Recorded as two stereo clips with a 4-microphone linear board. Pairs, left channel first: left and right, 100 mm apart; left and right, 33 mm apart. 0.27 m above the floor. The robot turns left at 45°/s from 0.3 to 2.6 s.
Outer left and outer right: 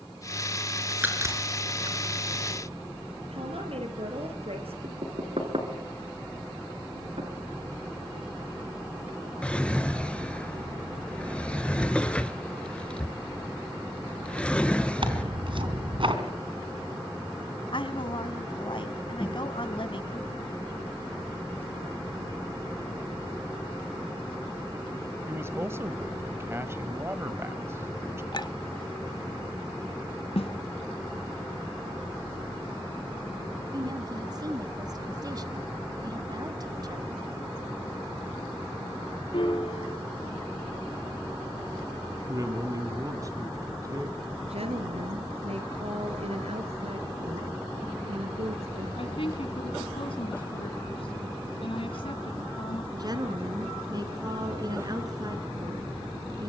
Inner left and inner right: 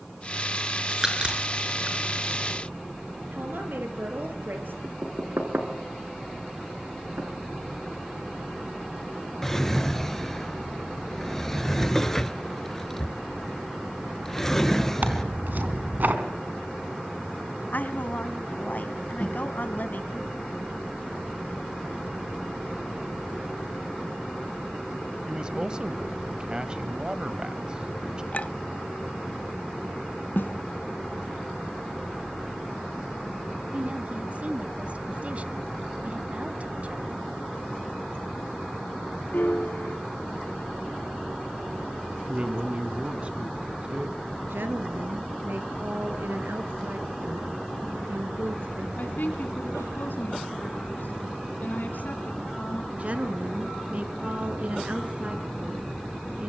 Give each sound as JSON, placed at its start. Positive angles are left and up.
{"t": 0.9, "sound": "a crack", "side_deg": -15, "distance_m": 4.5}
{"t": 3.3, "sound": "a woman speaking", "side_deg": -75, "distance_m": 5.5}
{"t": 4.8, "sound": "knocking", "side_deg": -65, "distance_m": 3.5}
{"t": 9.4, "sound": "a drawer", "side_deg": 10, "distance_m": 1.1}
{"t": 15.0, "sound": "tearing paper", "side_deg": -55, "distance_m": 3.0}
{"t": 17.7, "sound": "a woman speaking", "side_deg": 55, "distance_m": 2.0}
{"t": 19.2, "sound": "a snare drum", "side_deg": 15, "distance_m": 6.5}
{"t": 25.3, "sound": "a man speaking", "side_deg": -25, "distance_m": 1.1}
{"t": 28.3, "sound": "a clink", "side_deg": 45, "distance_m": 0.7}
{"t": 30.4, "sound": "a snare drum", "side_deg": 70, "distance_m": 1.2}
{"t": 33.7, "sound": "a woman speaking", "side_deg": -40, "distance_m": 1.5}
{"t": 39.3, "sound": "a piano", "side_deg": 55, "distance_m": 3.0}
{"t": 42.3, "sound": "a man speaking", "side_deg": -35, "distance_m": 2.0}
{"t": 44.4, "sound": "a woman speaking", "side_deg": -75, "distance_m": 4.0}
{"t": 49.0, "sound": "a woman speaking", "side_deg": 60, "distance_m": 2.0}
{"t": 52.9, "sound": "a woman speaking", "side_deg": -40, "distance_m": 3.0}